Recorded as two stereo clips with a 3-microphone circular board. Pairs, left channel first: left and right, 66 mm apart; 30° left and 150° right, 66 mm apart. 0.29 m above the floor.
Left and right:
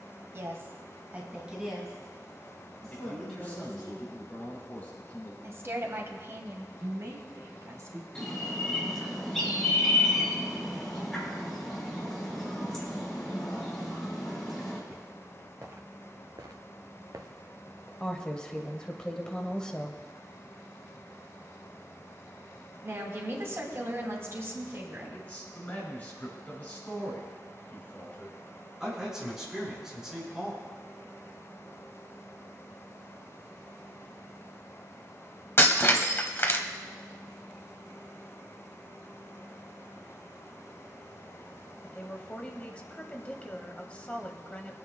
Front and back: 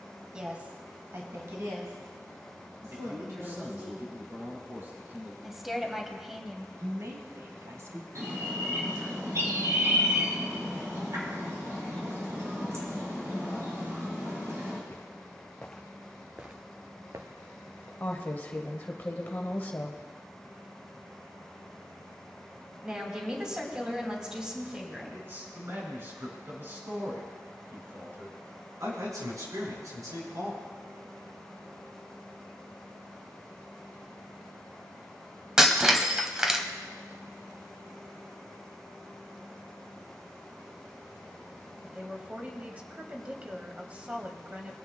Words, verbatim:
Yes, I think it is. If you let your son sleep with the brown horse at the table. I stared at my companion. You may think I speak with you all the time. Arthur's feelings were played upon also. Now give me the circular and let's do some figuring. It's the manuscript of a story, he faltered. I've had some experience in Saint Paul. They were forty leagues perpendicular of solid granite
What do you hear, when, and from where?
0.3 s a woman speaking: 80° right, 1.4 m; by 3.9 s 170° left, 4.5 m
2.9 s a man speaking: 155° left, 5 m
5.4 s a woman speaking: 65° right, 1.3 m
6.8 s a woman speaking: 120° right, 1.9 m
8.2 s a bird: 175° left, 4 m
14.9 s footsteps: 25° right, 1.8 m; by 17.9 s 140° right, 1.7 m
18.0 s a woman speaking: 25° left, 1.0 m
22.8 s a woman speaking: 80° right, 2.0 m
25.1 s a man speaking: 160° left, 4.5 m
28.8 s a man speaking: 175° right, 4 m
35.6 s breaking glass: 130° left, 1.0 m
41.8 s a woman speaking: 150° left, 1.2 m